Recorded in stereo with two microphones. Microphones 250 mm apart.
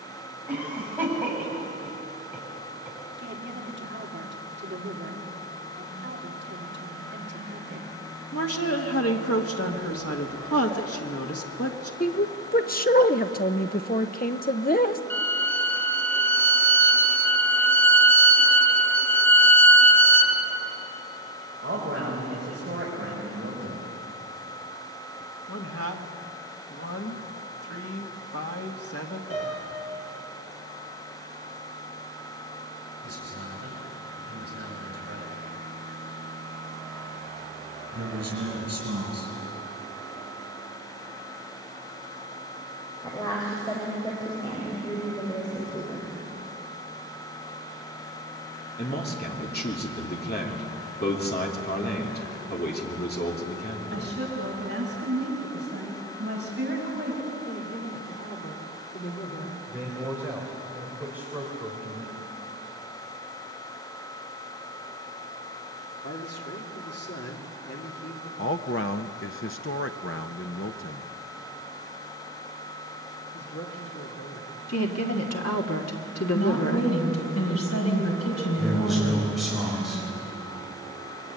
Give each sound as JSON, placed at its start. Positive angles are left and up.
{"t": 0.5, "sound": "a cough", "side_deg": -10, "distance_m": 7.0}
{"t": 3.2, "sound": "a woman speaking", "side_deg": -45, "distance_m": 3.0}
{"t": 8.3, "sound": "a woman speaking", "side_deg": 70, "distance_m": 2.0}
{"t": 12.0, "sound": "a woman speaking", "side_deg": 35, "distance_m": 0.8}
{"t": 15.1, "sound": "a violin", "side_deg": 10, "distance_m": 2.5}
{"t": 21.6, "sound": "a man speaking", "side_deg": -50, "distance_m": 5.0}
{"t": 25.5, "sound": "a man speaking", "side_deg": 65, "distance_m": 1.7}
{"t": 29.3, "sound": "a piano", "side_deg": 65, "distance_m": 9.5}
{"t": 33.0, "sound": "a man speaking", "side_deg": -75, "distance_m": 4.5}
{"t": 37.9, "sound": "a man speaking", "side_deg": -80, "distance_m": 6.0}
{"t": 43.0, "sound": "a woman speaking", "side_deg": 15, "distance_m": 4.5}
{"t": 48.8, "sound": "a man speaking", "side_deg": 40, "distance_m": 3.0}
{"t": 53.9, "sound": "a woman speaking", "side_deg": -45, "distance_m": 7.0}
{"t": 57.4, "sound": "a woman speaking", "side_deg": 45, "distance_m": 2.5}
{"t": 59.7, "sound": "a man speaking", "side_deg": -10, "distance_m": 3.5}
{"t": 66.0, "sound": "a man speaking", "side_deg": 70, "distance_m": 2.5}
{"t": 68.4, "sound": "a man speaking", "side_deg": 55, "distance_m": 0.8}
{"t": 73.3, "sound": "a man speaking", "side_deg": 65, "distance_m": 2.5}
{"t": 74.7, "sound": "a woman speaking", "side_deg": 80, "distance_m": 2.0}
{"t": 76.3, "sound": "a woman speaking", "side_deg": 75, "distance_m": 5.0}
{"t": 78.6, "sound": "a man speaking", "side_deg": 0, "distance_m": 5.0}